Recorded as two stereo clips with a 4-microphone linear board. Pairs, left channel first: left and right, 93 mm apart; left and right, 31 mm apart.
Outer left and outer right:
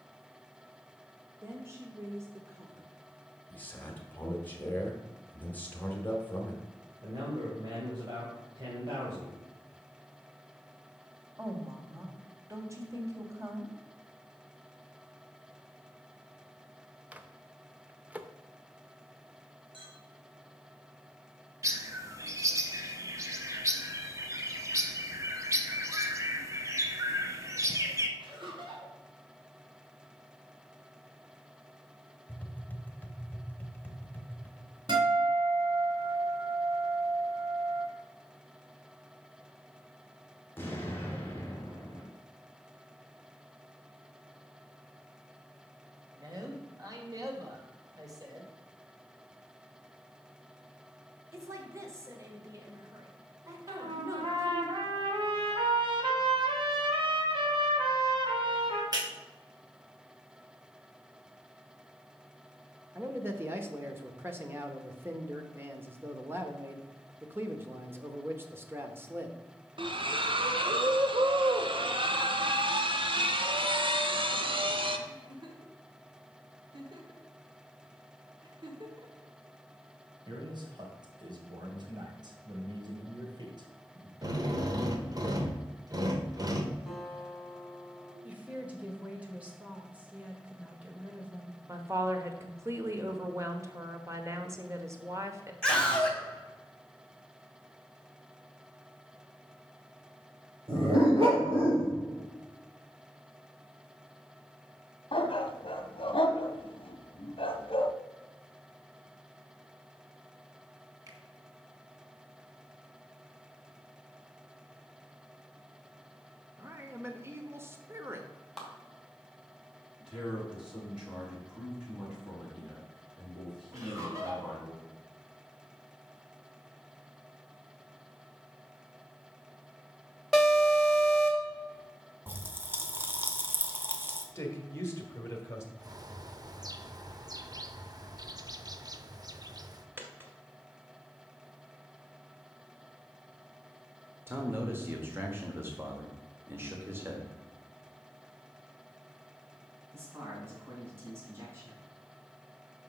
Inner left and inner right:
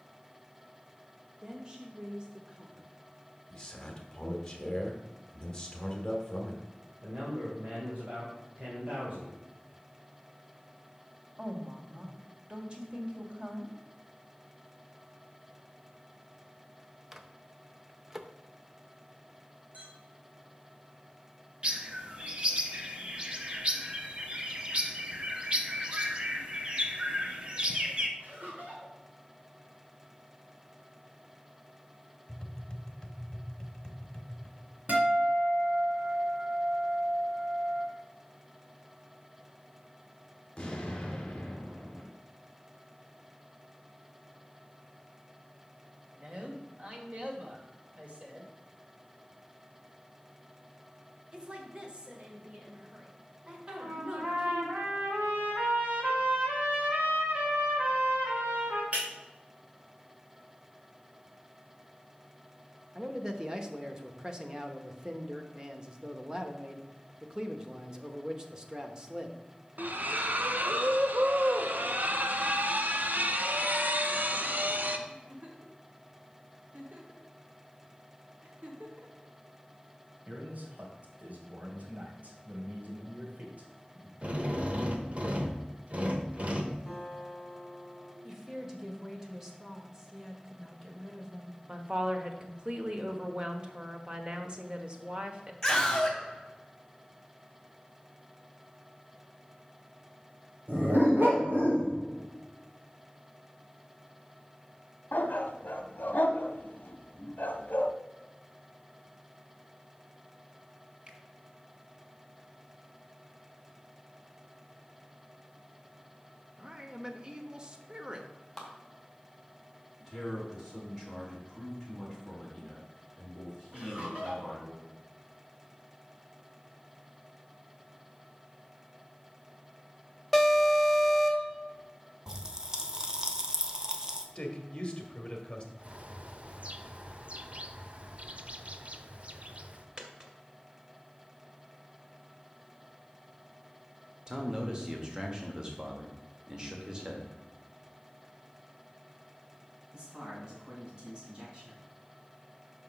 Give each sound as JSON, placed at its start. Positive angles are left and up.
{"t": 1.4, "sound": "a woman speaking", "side_deg": -30, "distance_m": 1.1}
{"t": 3.5, "sound": "a man speaking", "side_deg": 20, "distance_m": 2.0}
{"t": 7.0, "sound": "a man speaking", "side_deg": -45, "distance_m": 2.5}
{"t": 11.4, "sound": "a woman speaking", "side_deg": -30, "distance_m": 1.7}
{"t": 17.1, "sound": "a microwave", "side_deg": -15, "distance_m": 0.7}
{"t": 19.7, "sound": "a clink", "side_deg": -60, "distance_m": 3.5}
{"t": 21.6, "sound": "a bird", "side_deg": -35, "distance_m": 0.9}
{"t": 28.2, "sound": "laughter", "side_deg": -60, "distance_m": 3.5}
{"t": 32.3, "sound": "tapping", "side_deg": 15, "distance_m": 1.0}
{"t": 34.9, "sound": "a guitar", "side_deg": -55, "distance_m": 2.5}
{"t": 40.6, "sound": "an explosion", "side_deg": 25, "distance_m": 1.8}
{"t": 46.1, "sound": "a man speaking", "side_deg": -40, "distance_m": 1.8}
{"t": 51.3, "sound": "a woman speaking", "side_deg": -30, "distance_m": 1.7}
{"t": 53.7, "sound": "a trumpet", "side_deg": -70, "distance_m": 2.0}
{"t": 58.9, "sound": "breaking glass", "side_deg": -45, "distance_m": 2.5}
{"t": 63.0, "sound": "a man speaking", "side_deg": -25, "distance_m": 0.9}
{"t": 69.8, "sound": "a splash", "side_deg": -65, "distance_m": 0.8}
{"t": 75.1, "sound": "a giggle", "side_deg": -55, "distance_m": 1.7}
{"t": 80.3, "sound": "a man speaking", "side_deg": -55, "distance_m": 2.5}
{"t": 84.2, "sound": "a drill", "side_deg": -45, "distance_m": 1.1}
{"t": 86.9, "sound": "a guitar", "side_deg": -5, "distance_m": 4.0}
{"t": 88.2, "sound": "a woman speaking", "side_deg": -15, "distance_m": 1.6}
{"t": 91.7, "sound": "a woman speaking", "side_deg": -30, "distance_m": 1.1}
{"t": 95.6, "sound": "a scream", "side_deg": 10, "distance_m": 3.0}
{"t": 100.7, "sound": "a dog barking", "side_deg": -80, "distance_m": 4.0}
{"t": 105.1, "sound": "a dog barking", "side_deg": 70, "distance_m": 1.0}
{"t": 111.1, "sound": "a finger snap", "side_deg": -40, "distance_m": 1.5}
{"t": 116.6, "sound": "a man speaking", "side_deg": -25, "distance_m": 0.9}
{"t": 118.6, "sound": "a clap", "side_deg": 0, "distance_m": 2.5}
{"t": 120.0, "sound": "a man speaking", "side_deg": -10, "distance_m": 4.0}
{"t": 123.7, "sound": "laughter", "side_deg": -35, "distance_m": 3.0}
{"t": 130.3, "sound": "an alarm", "side_deg": 0, "distance_m": 1.6}
{"t": 132.3, "sound": "a pop", "side_deg": -25, "distance_m": 1.1}
{"t": 134.3, "sound": "a man speaking", "side_deg": 30, "distance_m": 1.6}
{"t": 135.8, "sound": "a bird", "side_deg": -45, "distance_m": 0.6}
{"t": 140.0, "sound": "a dropped coin", "side_deg": -25, "distance_m": 1.6}
{"t": 144.3, "sound": "a man speaking", "side_deg": -25, "distance_m": 1.3}
{"t": 149.9, "sound": "a man speaking", "side_deg": -25, "distance_m": 4.5}